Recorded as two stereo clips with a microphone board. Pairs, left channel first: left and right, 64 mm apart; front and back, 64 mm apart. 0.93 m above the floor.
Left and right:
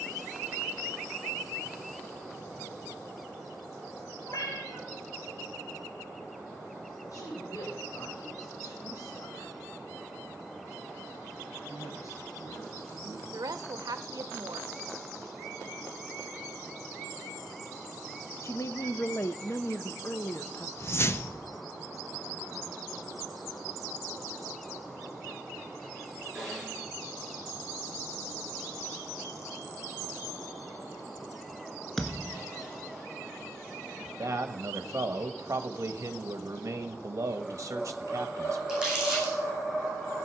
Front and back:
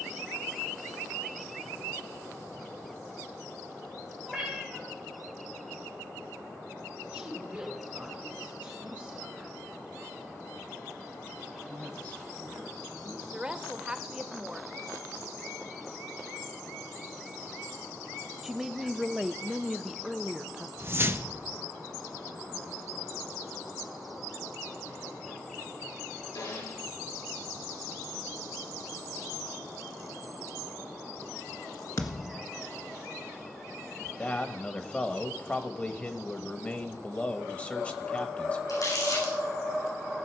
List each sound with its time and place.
4.2 s a cat meowing: 85° left, 5 m
7.1 s a woman speaking: 115° left, 3.5 m
11.7 s a man speaking: 60° left, 5 m
13.3 s a woman speaking: 105° right, 0.8 m
18.4 s a woman speaking: 95° left, 0.6 m
20.8 s a whoosh: 135° left, 0.6 m
26.4 s a snare drum: straight ahead, 6 m
32.0 s a thud: 5° left, 1.6 m
34.0 s a man speaking: 65° right, 1.2 m
38.7 s crumpling: 5° right, 9 m